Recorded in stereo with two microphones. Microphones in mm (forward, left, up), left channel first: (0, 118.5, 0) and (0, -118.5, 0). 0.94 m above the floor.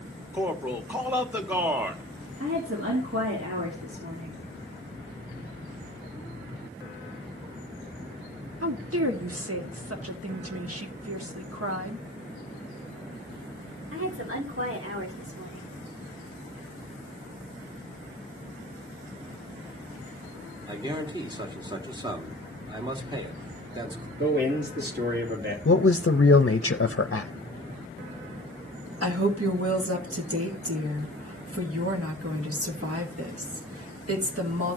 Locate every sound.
0.3 s a man speaking: 5° right (ahead or behind), 1.3 m
2.4 s a woman speaking: 65° right (ahead or behind), 2.5 m
8.6 s a woman speaking: 75° right (ahead or behind), 1.6 m
13.9 s a woman speaking: 65° right (ahead or behind), 3 m
20.7 s a man speaking: 20° right (ahead or behind), 1.7 m
24.2 s a man speaking: 45° right (ahead or behind), 2.5 m
25.6 s a man speaking: 60° left (ahead or behind), 0.6 m
29.0 s a woman speaking: 75° right (ahead or behind), 2 m